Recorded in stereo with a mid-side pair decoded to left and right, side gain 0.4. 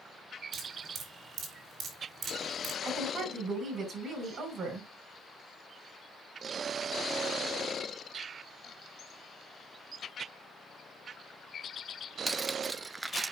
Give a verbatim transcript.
I can hardly believe it's really over.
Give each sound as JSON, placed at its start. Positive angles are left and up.
{"t": 0.5, "sound": "dripping", "azimuth_deg": -65, "distance_m": 5.5}
{"t": 2.8, "sound": "a woman speaking", "azimuth_deg": -65, "distance_m": 5.0}
{"t": 12.3, "sound": "cutlery clinking", "azimuth_deg": -25, "distance_m": 0.5}